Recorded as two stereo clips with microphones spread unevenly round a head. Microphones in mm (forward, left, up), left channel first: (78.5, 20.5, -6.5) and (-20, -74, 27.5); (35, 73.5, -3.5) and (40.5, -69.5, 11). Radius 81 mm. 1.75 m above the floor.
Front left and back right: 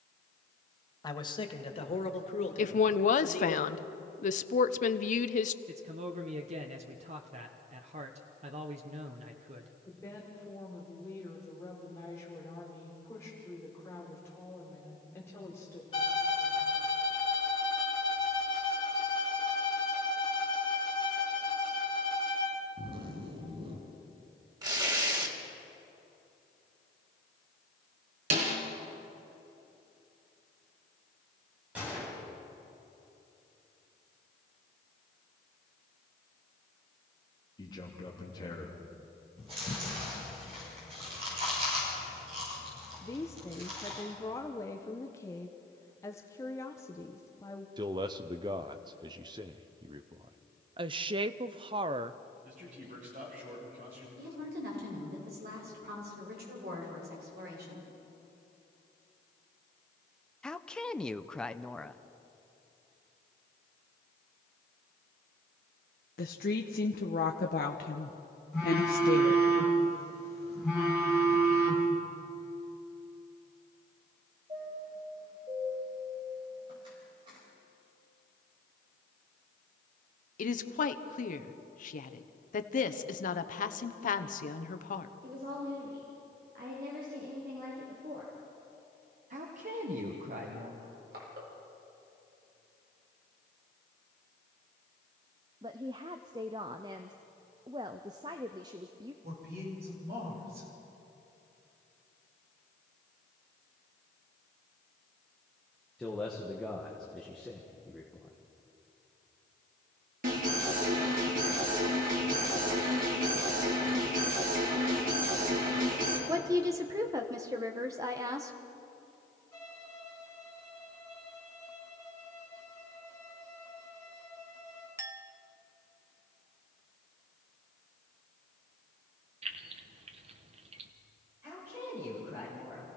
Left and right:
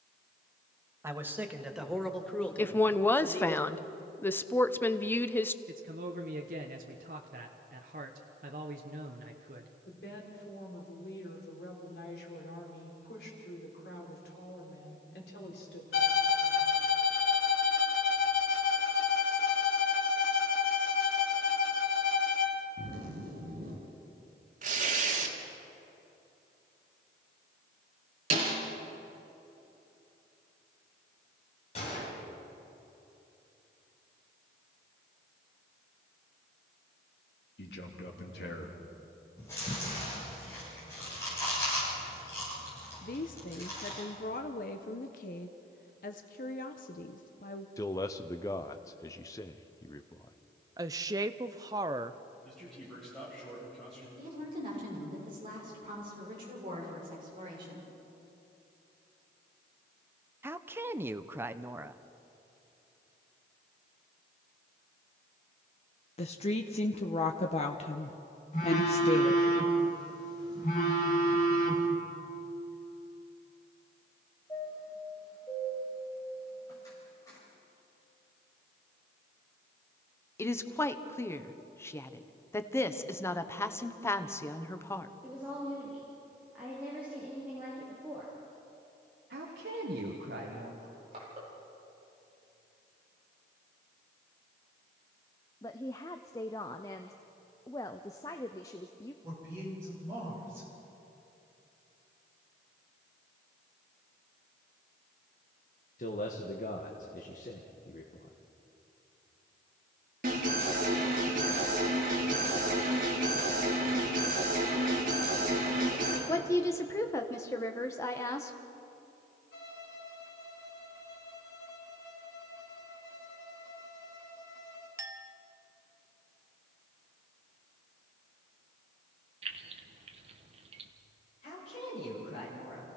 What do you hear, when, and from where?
1.0 s a man speaking: 20° right, 2.0 m; by 3.6 s 25° left, 3 m
2.6 s a woman speaking: 15° left, 0.8 m
5.7 s a man speaking: 115° right, 1.0 m
9.8 s a woman speaking: 120° left, 4.5 m
15.9 s a violin: 110° left, 3 m
22.8 s a zipper: 100° right, 4.5 m
24.6 s tearing paper: 90° right, 2.5 m
28.3 s a snare drum: 135° right, 3.5 m
31.8 s a gunshot: 145° left, 5 m
37.6 s a man speaking: 110° left, 3 m
39.4 s chewing: 170° left, 7.5 m
43.0 s a woman speaking: 120° left, 0.9 m
47.8 s a man speaking: 165° left, 0.7 m
50.8 s a woman speaking: 140° right, 0.6 m
52.4 s a man speaking: straight behind, 9.5 m
54.2 s a woman speaking: 150° right, 6.5 m
60.4 s a woman speaking: 70° right, 0.6 m
66.2 s a woman speaking: 60° left, 1.0 m
68.5 s a phone buzzing: 140° left, 3.5 m
74.5 s a chime: 165° left, 5.5 m
80.4 s a woman speaking: 20° left, 1.1 m
85.2 s a woman speaking: 165° right, 3.5 m
89.3 s a woman speaking: 115° right, 1.9 m
90.8 s crushing: 145° right, 5 m
95.6 s a woman speaking: 165° left, 0.6 m
99.2 s a man speaking: 160° right, 8 m
106.0 s a man speaking: 135° left, 1.3 m
110.2 s an alarm: 130° right, 4 m
116.3 s a woman speaking: 165° left, 1.0 m
119.5 s a violin: 125° left, 8 m
125.0 s a clink: 130° right, 0.8 m
129.4 s keys jangling: 130° right, 1.1 m
131.4 s a woman speaking: 150° left, 7 m